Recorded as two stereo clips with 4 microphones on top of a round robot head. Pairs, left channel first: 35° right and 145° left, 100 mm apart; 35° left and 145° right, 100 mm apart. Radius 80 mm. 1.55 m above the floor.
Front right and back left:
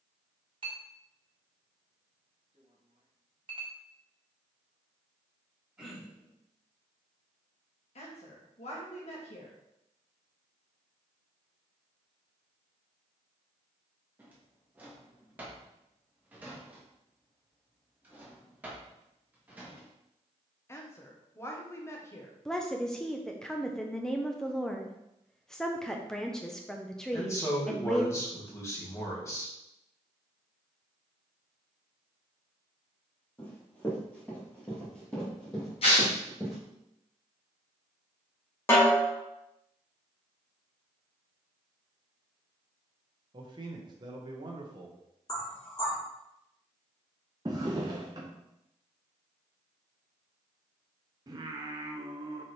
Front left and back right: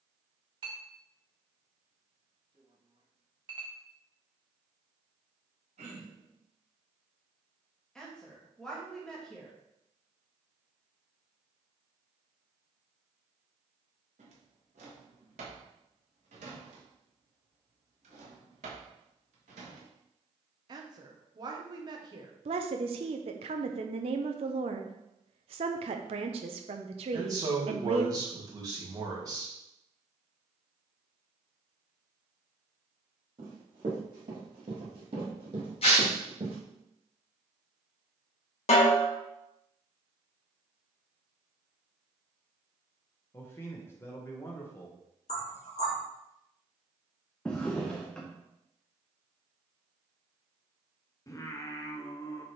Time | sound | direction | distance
0.6 | a clink | 175° left | 0.8 m
5.8 | throat clearing | 130° right | 2.5 m
8.0 | a woman speaking | 50° right | 2 m
14.2 | a drawer | 135° right | 1.3 m
20.7 | a woman speaking | 95° right | 1.2 m
22.4 | a woman speaking | 115° right | 0.7 m
27.1 | a man speaking | 95° right | 2.5 m
33.4 | running footsteps | 105° right | 3.5 m
35.8 | tearing paper | 5° left | 3 m
38.7 | a snare drum | 35° left | 2.5 m
43.3 | a man speaking | 100° left | 1.2 m
45.3 | knocking | 25° left | 2.5 m
47.5 | a drawer | 110° left | 0.7 m
51.3 | singing | 95° left | 0.9 m